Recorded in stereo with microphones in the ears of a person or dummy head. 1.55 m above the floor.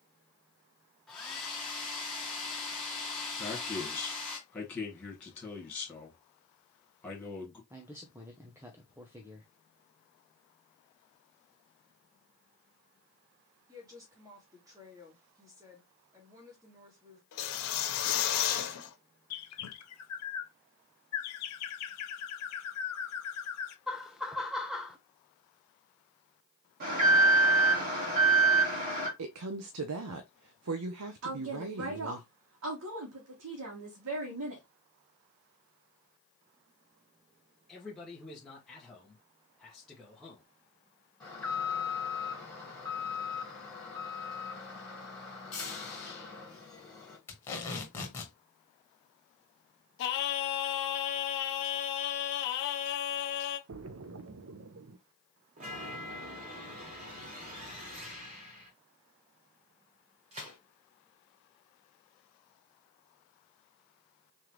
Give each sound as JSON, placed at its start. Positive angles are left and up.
{"t": 1.1, "sound": "a hair dryer", "side_deg": 5, "distance_m": 0.8}
{"t": 3.4, "sound": "a man speaking", "side_deg": 10, "distance_m": 1.9}
{"t": 7.7, "sound": "a man speaking", "side_deg": -15, "distance_m": 0.6}
{"t": 13.7, "sound": "a woman speaking", "side_deg": -20, "distance_m": 2.0}
{"t": 17.3, "sound": "a whoosh", "side_deg": 70, "distance_m": 1.0}
{"t": 19.3, "sound": "a bird", "side_deg": 85, "distance_m": 0.7}
{"t": 23.9, "sound": "laughter", "side_deg": -5, "distance_m": 0.6}
{"t": 26.8, "sound": "an alarm", "side_deg": -55, "distance_m": 1.9}
{"t": 29.2, "sound": "a woman speaking", "side_deg": -75, "distance_m": 0.5}
{"t": 31.2, "sound": "a woman speaking", "side_deg": -75, "distance_m": 1.2}
{"t": 37.7, "sound": "a man speaking", "side_deg": 0, "distance_m": 1.0}
{"t": 41.2, "sound": "an alarm", "side_deg": 5, "distance_m": 2.0}
{"t": 47.3, "sound": "tape being pulled", "side_deg": 10, "distance_m": 1.1}
{"t": 50.0, "sound": "singing", "side_deg": 65, "distance_m": 0.8}
{"t": 53.7, "sound": "a splash", "side_deg": -60, "distance_m": 0.5}
{"t": 55.6, "sound": "a chime", "side_deg": -40, "distance_m": 1.3}
{"t": 60.3, "sound": "a gunshot", "side_deg": -35, "distance_m": 1.6}